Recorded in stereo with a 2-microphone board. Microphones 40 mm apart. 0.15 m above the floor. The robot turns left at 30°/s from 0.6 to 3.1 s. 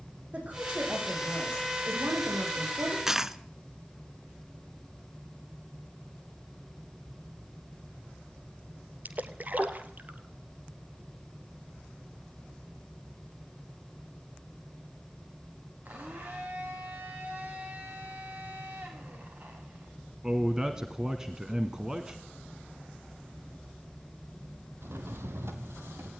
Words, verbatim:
The culture of the world is one of the most important... Oh, that's a collection to end collection.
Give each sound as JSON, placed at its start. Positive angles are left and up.
{"t": 0.3, "sound": "a woman speaking", "azimuth_deg": -35, "distance_m": 8.5}
{"t": 3.1, "sound": "a dropped coin", "side_deg": -10, "distance_m": 0.9}
{"t": 9.1, "sound": "a splash", "side_deg": -40, "distance_m": 1.8}
{"t": 15.8, "sound": "a blender", "side_deg": -40, "distance_m": 4.5}
{"t": 20.2, "sound": "a man speaking", "side_deg": -15, "distance_m": 1.6}
{"t": 24.8, "sound": "a drawer", "side_deg": -70, "distance_m": 2.5}